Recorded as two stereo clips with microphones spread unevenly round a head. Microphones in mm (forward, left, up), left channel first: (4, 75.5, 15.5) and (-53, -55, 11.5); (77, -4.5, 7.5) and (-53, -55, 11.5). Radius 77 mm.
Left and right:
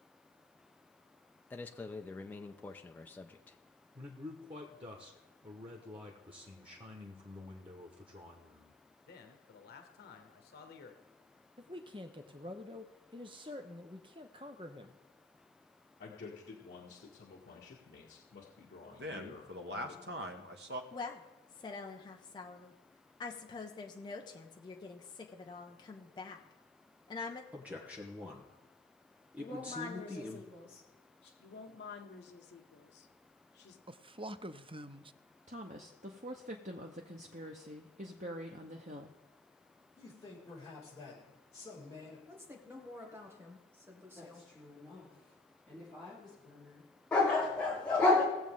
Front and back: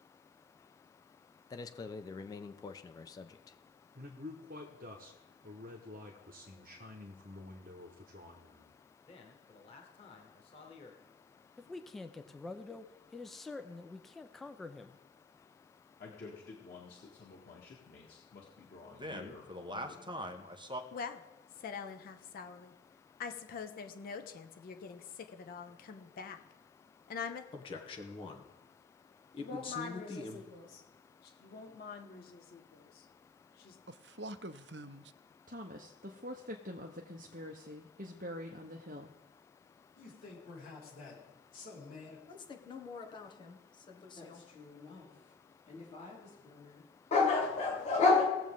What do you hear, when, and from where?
1.5 s a man speaking: 5° left, 0.6 m
4.0 s a man speaking: 165° right, 1.1 m
9.1 s a man speaking: 80° left, 1.1 m
11.6 s a man speaking: 70° right, 0.6 m
16.0 s a man speaking: 50° left, 1.7 m
19.0 s a man speaking: 105° right, 1.2 m
20.9 s a woman speaking: straight ahead, 1.2 m
27.5 s a man speaking: 35° right, 2.0 m
29.4 s a woman speaking: 10° left, 3 m
31.4 s a woman speaking: 55° left, 1.3 m
33.9 s a man speaking: 170° right, 0.5 m
35.5 s a woman speaking: 145° right, 0.8 m
40.0 s a man speaking: 5° right, 4.5 m
42.3 s a woman speaking: 40° right, 1.6 m
44.1 s a woman speaking: 20° right, 4.5 m
47.1 s a dog barking: 15° right, 2.5 m